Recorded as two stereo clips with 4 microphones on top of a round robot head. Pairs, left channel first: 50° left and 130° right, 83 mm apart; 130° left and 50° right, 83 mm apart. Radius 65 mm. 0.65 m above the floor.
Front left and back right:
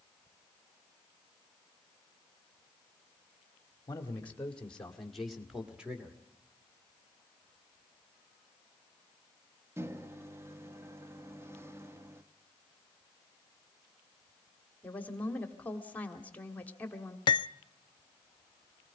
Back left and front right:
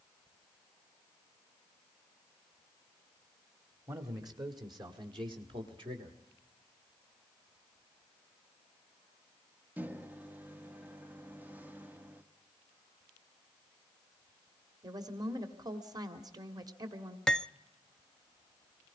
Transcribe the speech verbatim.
One of them exposed himself and Jason pulled the trigger. There was a moment of cold silence during which everyone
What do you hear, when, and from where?
3.9 s a man speaking: 10° right, 1.9 m; by 6.2 s 55° right, 2 m
9.8 s a microwave: 105° right, 1.0 m
14.8 s a woman speaking: 20° right, 1.9 m
17.3 s cutlery clinking: 45° left, 0.6 m